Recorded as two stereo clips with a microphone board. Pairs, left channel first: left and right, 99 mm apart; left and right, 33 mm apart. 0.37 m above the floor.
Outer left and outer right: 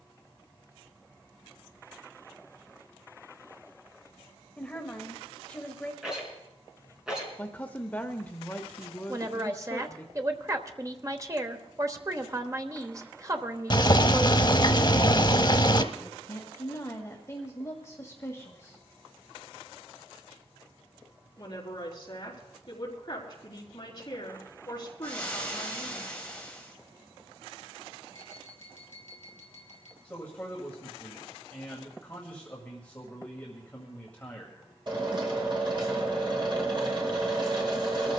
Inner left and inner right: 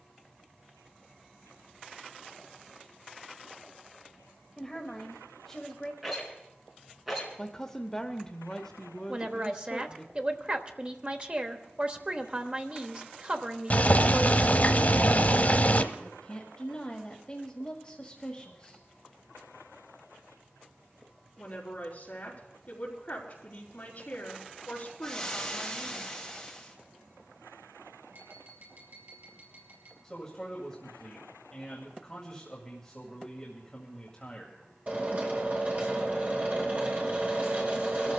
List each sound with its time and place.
4.6 s a woman speaking: 10° left (ahead or behind), 1.2 m
6.0 s a rattle: 10° right (ahead or behind), 3.5 m
7.4 s a woman speaking: 15° left (ahead or behind), 0.8 m
9.1 s a woman speaking: 30° right (ahead or behind), 1.1 m
13.7 s boiling: 45° left (ahead or behind), 0.8 m
15.9 s a woman speaking: 25° left (ahead or behind), 1.7 m
21.4 s a woman speaking: 40° left (ahead or behind), 5.5 m
25.0 s frying: 10° left (ahead or behind), 2.5 m
28.1 s tapping: 75° right (ahead or behind), 4.5 m
30.0 s a man speaking: 15° left (ahead or behind), 2 m
34.9 s a drill: 50° right (ahead or behind), 3 m